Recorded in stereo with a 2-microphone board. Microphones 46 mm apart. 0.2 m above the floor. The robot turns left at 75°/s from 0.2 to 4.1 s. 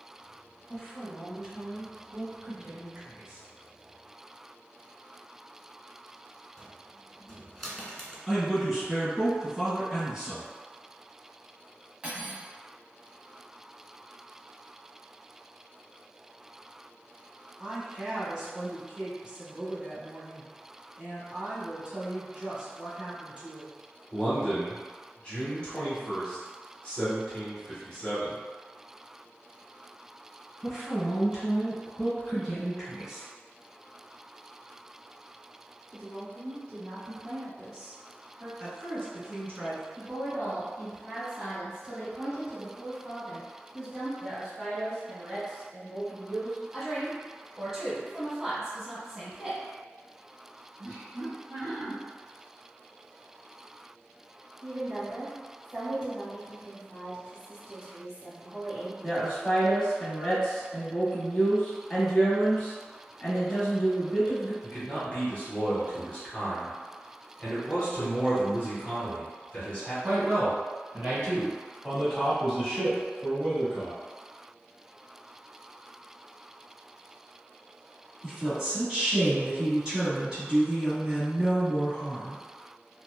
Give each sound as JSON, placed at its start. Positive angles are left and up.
{"t": 0.7, "sound": "a woman speaking", "azimuth_deg": 40, "distance_m": 1.4}
{"t": 6.6, "sound": "a cupboard door", "side_deg": 5, "distance_m": 0.7}
{"t": 8.3, "sound": "a man speaking", "side_deg": -10, "distance_m": 1.9}
{"t": 12.0, "sound": "cutlery clinking", "side_deg": -20, "distance_m": 0.8}
{"t": 17.6, "sound": "a woman speaking", "side_deg": -20, "distance_m": 1.1}
{"t": 24.1, "sound": "a man speaking", "side_deg": 20, "distance_m": 1.2}
{"t": 30.6, "sound": "a woman speaking", "side_deg": -15, "distance_m": 1.6}
{"t": 35.9, "sound": "a woman speaking", "side_deg": -25, "distance_m": 1.9}
{"t": 38.6, "sound": "a woman speaking", "side_deg": -35, "distance_m": 1.9}
{"t": 40.0, "sound": "a woman speaking", "side_deg": -15, "distance_m": 1.5}
{"t": 44.2, "sound": "a woman speaking", "side_deg": -15, "distance_m": 1.5}
{"t": 46.7, "sound": "a woman speaking", "side_deg": -10, "distance_m": 1.4}
{"t": 50.8, "sound": "laughter", "side_deg": -35, "distance_m": 1.2}
{"t": 54.6, "sound": "a woman speaking", "side_deg": -20, "distance_m": 1.4}
{"t": 59.0, "sound": "a woman speaking", "side_deg": 15, "distance_m": 1.0}
{"t": 64.6, "sound": "a man speaking", "side_deg": 25, "distance_m": 1.4}
{"t": 70.0, "sound": "a man speaking", "side_deg": -45, "distance_m": 1.9}
{"t": 71.8, "sound": "a man speaking", "side_deg": 5, "distance_m": 1.3}
{"t": 78.2, "sound": "a woman speaking", "side_deg": -15, "distance_m": 1.3}